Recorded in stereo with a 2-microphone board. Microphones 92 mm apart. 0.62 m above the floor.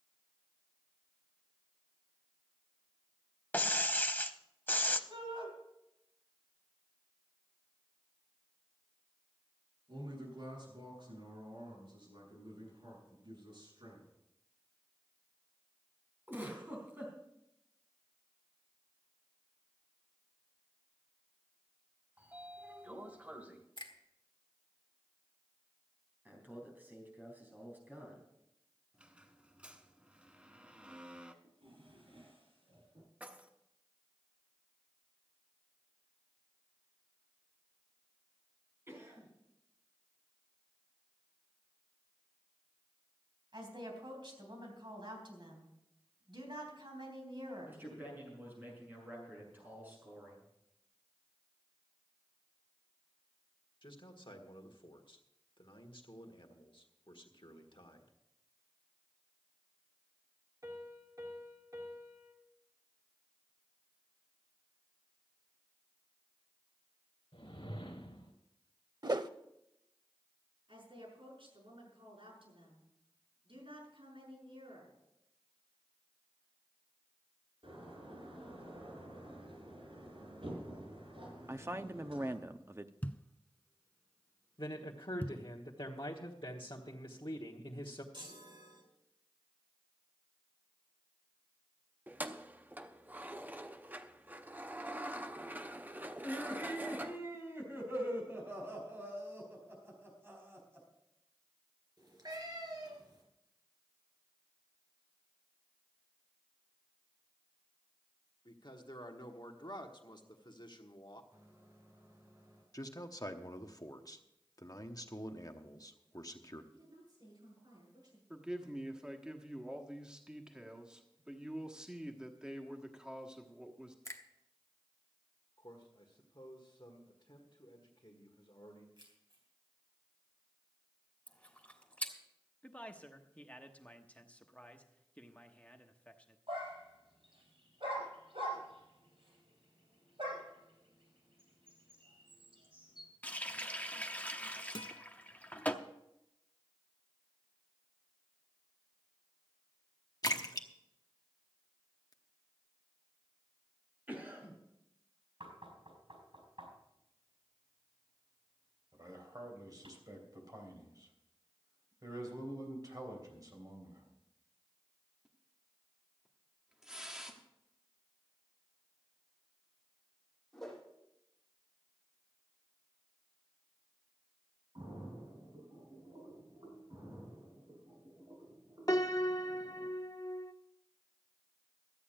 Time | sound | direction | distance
3.5 | breaking glass | 20° left (ahead or behind) | 0.6 m
5.1 | a shout | 70° right (ahead or behind) | 4 m
9.9 | a man speaking | 60° right (ahead or behind) | 8.5 m
16.3 | a giggle | 25° right (ahead or behind) | 3 m
22.2 | a sliding door | 20° right (ahead or behind) | 1.3 m
23.8 | a finger snap | 60° left (ahead or behind) | 1.5 m
26.2 | a man speaking | 20° right (ahead or behind) | 4 m
28.9 | a squeak | 15° right (ahead or behind) | 0.9 m
31.4 | a drawer | 85° right | 7 m
33.2 | keys jangling | 15° right (ahead or behind) | 0.9 m
38.9 | a cough | 30° right (ahead or behind) | 4.5 m
43.5 | a woman speaking | 60° right (ahead or behind) | 4 m
47.6 | a man speaking | 20° right (ahead or behind) | 7 m
53.8 | a man speaking | 65° left (ahead or behind) | 1.5 m
60.6 | a piano | 35° right (ahead or behind) | 1.9 m
67.3 | a whoosh | 70° left (ahead or behind) | 1.9 m
69.0 | a whoosh | 50° right (ahead or behind) | 0.5 m
70.7 | a woman speaking | 80° right | 6 m
77.6 | a door slam | 85° right | 5 m
81.5 | a woman speaking | 30° right (ahead or behind) | 0.6 m
83.0 | a thud | 20° left (ahead or behind) | 0.5 m
84.6 | a man speaking | 65° left (ahead or behind) | 1.3 m
88.1 | a chime | 60° right (ahead or behind) | 3 m
92.1 | keys jangling | 20° right (ahead or behind) | 0.6 m
96.2 | laughter | 25° right (ahead or behind) | 4.5 m
102.0 | a cat meowing | 50° right (ahead or behind) | 3.5 m
108.5 | a man speaking | 55° left (ahead or behind) | 1.2 m
111.3 | a microwave | 35° right (ahead or behind) | 4.5 m
112.7 | a man speaking | 40° left (ahead or behind) | 0.9 m
116.7 | a woman speaking | 55° right (ahead or behind) | 8 m
118.3 | a man speaking | 10° right (ahead or behind) | 1.3 m
124.0 | a finger snap | 35° left (ahead or behind) | 1.0 m
125.6 | a man speaking | 50° left (ahead or behind) | 1.6 m
129.0 | keys jangling | 60° right (ahead or behind) | 3.5 m
131.3 | chewing | 15° left (ahead or behind) | 1.5 m
132.6 | a man speaking | 15° left (ahead or behind) | 1.0 m
136.5 | a dog barking | 85° right | 5.5 m
143.2 | a running tap | 15° left (ahead or behind) | 0.7 m
144.8 | a guitar | 55° left (ahead or behind) | 0.9 m
150.2 | a splash | 45° left (ahead or behind) | 0.9 m
154.1 | a cough | 20° right (ahead or behind) | 3.5 m
155.4 | knocking | 75° right (ahead or behind) | 4 m
158.9 | a man speaking | 45° right (ahead or behind) | 3 m
165.2 | a splash | 5° right (ahead or behind) | 1.4 m
170.5 | a whoosh | 5° left (ahead or behind) | 4.5 m
174.8 | a splash | 60° right (ahead or behind) | 6.5 m
176.9 | a splash | 50° right (ahead or behind) | 4 m
178.9 | a piano | 45° left (ahead or behind) | 0.6 m